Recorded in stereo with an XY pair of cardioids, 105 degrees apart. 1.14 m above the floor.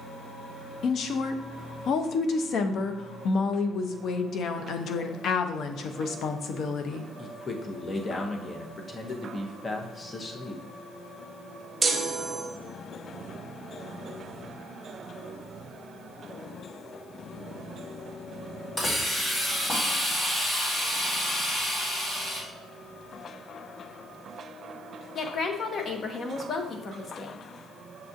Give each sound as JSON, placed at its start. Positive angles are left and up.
{"t": 0.8, "sound": "a woman speaking", "azimuth_deg": 60, "distance_m": 0.5}
{"t": 7.2, "sound": "a man speaking", "azimuth_deg": 30, "distance_m": 0.7}
{"t": 11.8, "sound": "a chime", "azimuth_deg": -25, "distance_m": 1.2}
{"t": 18.8, "sound": "a hiss", "azimuth_deg": 30, "distance_m": 1.8}
{"t": 25.1, "sound": "a woman speaking", "azimuth_deg": 50, "distance_m": 0.8}